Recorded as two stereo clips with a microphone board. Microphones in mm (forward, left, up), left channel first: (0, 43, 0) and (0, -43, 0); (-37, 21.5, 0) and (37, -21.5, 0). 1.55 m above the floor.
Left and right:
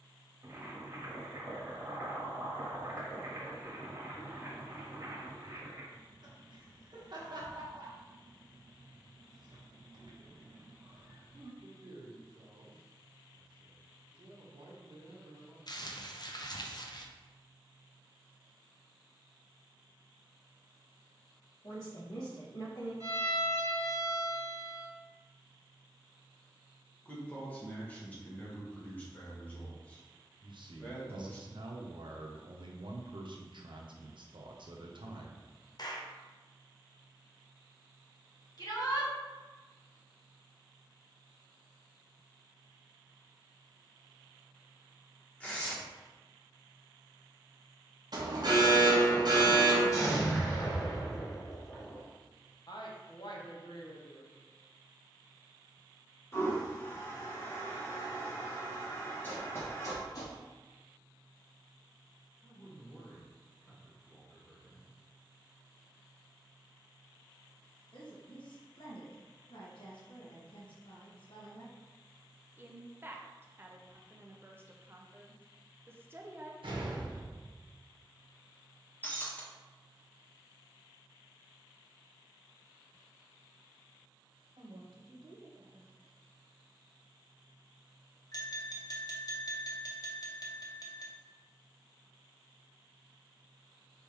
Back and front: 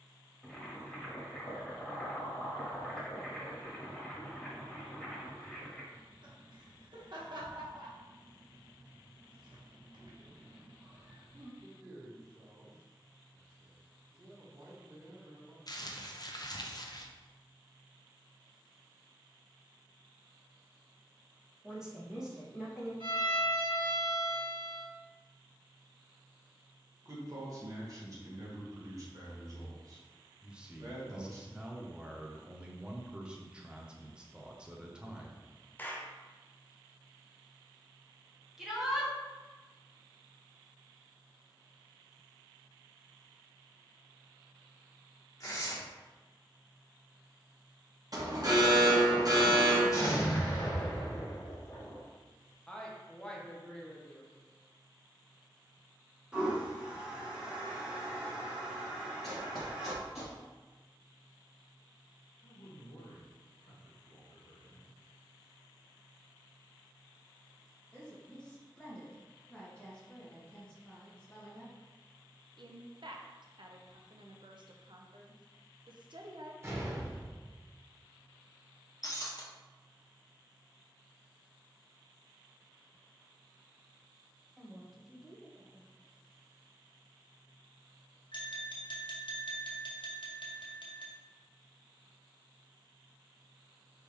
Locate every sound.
0.4 s boiling: 130° right, 1.1 m
5.9 s laughter: 60° right, 1.3 m
11.6 s a man speaking: 80° right, 1.1 m
15.7 s crumpling: 115° left, 0.5 m
21.6 s a woman speaking: 50° left, 1.9 m
23.0 s a violin: 40° right, 1.6 m
27.1 s a man speaking: 20° left, 1.6 m
30.4 s a man speaking: 110° right, 0.7 m
35.8 s a clap: 85° left, 0.6 m
38.6 s a shout: 55° left, 1.3 m
45.4 s tearing paper: 155° left, 1.3 m
48.1 s an alarm: 65° right, 1.0 m
49.9 s an explosion: 125° left, 1.8 m
52.7 s a woman speaking: 70° left, 0.9 m
56.3 s a toilet flushing: 45° left, 1.3 m
59.2 s running footsteps: 70° left, 1.6 m; by 60.4 s 60° left, 3 m
62.4 s a man speaking: 160° left, 1.1 m
67.9 s a woman speaking: 70° left, 1.4 m
72.6 s a woman speaking: 30° right, 0.6 m
76.6 s an explosion: 90° right, 1.0 m
79.0 s breaking glass: 150° left, 0.9 m
84.6 s a woman speaking: 115° right, 0.9 m
88.3 s tapping: 135° left, 0.7 m